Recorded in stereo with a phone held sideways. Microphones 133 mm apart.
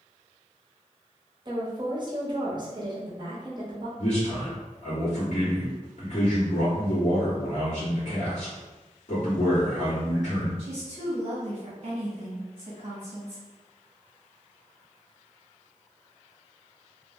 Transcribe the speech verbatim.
There were four steel drawers fitted at the back and at the bottom. This time I will forgive you, because you brought me the water when I was in the cask. But beware how you return. She's too lovely for anything, said Constance.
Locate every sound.
1.4 s a woman speaking: 35° right (ahead or behind), 1.0 m
4.0 s a man speaking: 60° left (ahead or behind), 1.9 m
10.6 s a woman speaking: 40° right (ahead or behind), 1.0 m